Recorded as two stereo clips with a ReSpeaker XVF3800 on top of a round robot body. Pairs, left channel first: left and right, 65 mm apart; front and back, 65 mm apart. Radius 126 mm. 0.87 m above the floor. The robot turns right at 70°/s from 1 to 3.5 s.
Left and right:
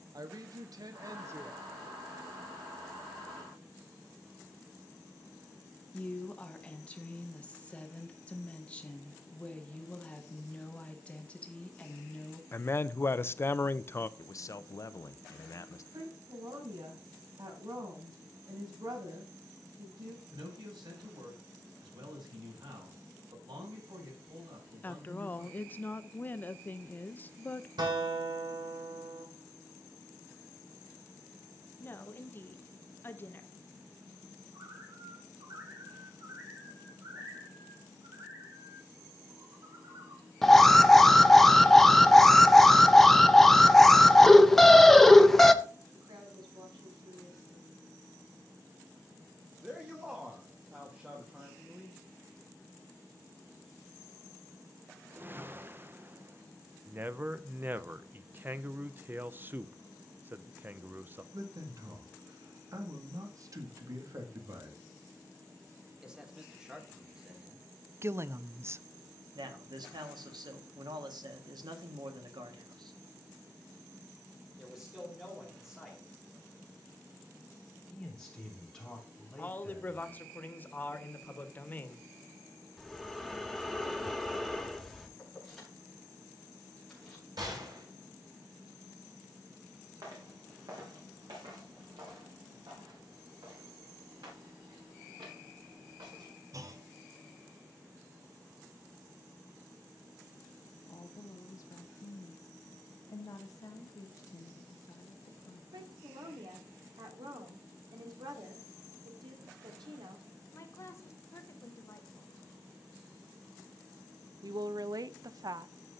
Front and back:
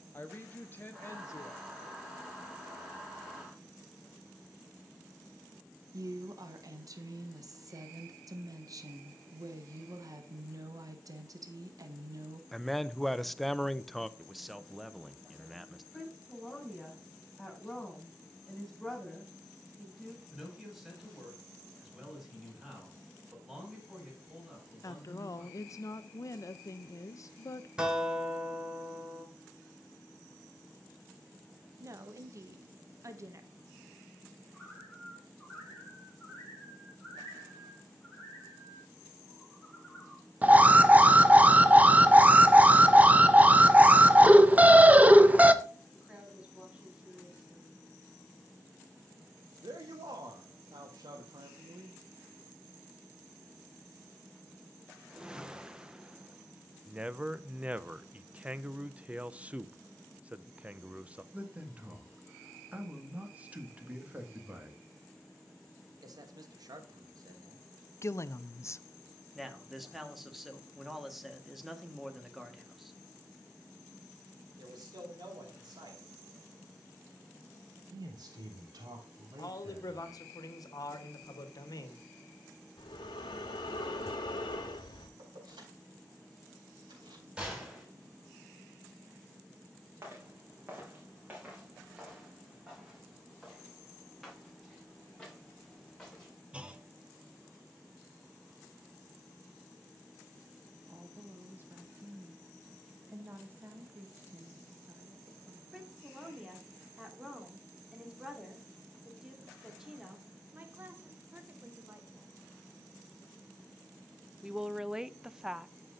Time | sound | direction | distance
0.1 | a woman speaking | 60° right | 0.8 m
5.9 | a woman speaking | 160° left | 1.1 m
12.5 | a man speaking | 85° left | 0.5 m
14.2 | a man speaking | 90° left | 0.7 m
15.9 | a woman speaking | 90° right | 6 m
20.3 | a man speaking | 95° right | 5.5 m
24.8 | a woman speaking | 30° left | 0.6 m
27.8 | a guitar | 100° right | 1.9 m
31.8 | a woman speaking | 145° left | 1.1 m
34.5 | a bird | 85° right | 5.5 m
40.4 | an alarm | 170° left | 0.9 m
45.9 | a woman speaking | 105° right | 5.5 m
49.6 | a man speaking | 165° right | 1.2 m
55.1 | a whoosh | 110° right | 0.8 m
56.9 | a man speaking | 120° right | 0.6 m
61.3 | a man speaking | 115° right | 1.7 m
66.0 | a man speaking | 170° right | 1.5 m
68.0 | a woman speaking | 40° right | 0.6 m
69.3 | a man speaking | 95° right | 1.5 m
74.6 | a man speaking | 175° right | 3.5 m
77.9 | a man speaking | 170° left | 3 m
79.4 | a man speaking | 30° left | 1.2 m
82.8 | breathing | straight ahead | 1.0 m
85.2 | keys jangling | 175° left | 4 m
87.4 | a gunshot | 105° right | 5.5 m
90.0 | footsteps | 130° right | 3.5 m
96.5 | a clunk | 110° right | 1.0 m
100.9 | a woman speaking | 120° left | 0.9 m
105.7 | a woman speaking | 100° right | 2 m
110.5 | a woman speaking | 125° left | 1.4 m
114.4 | a woman speaking | 100° right | 0.5 m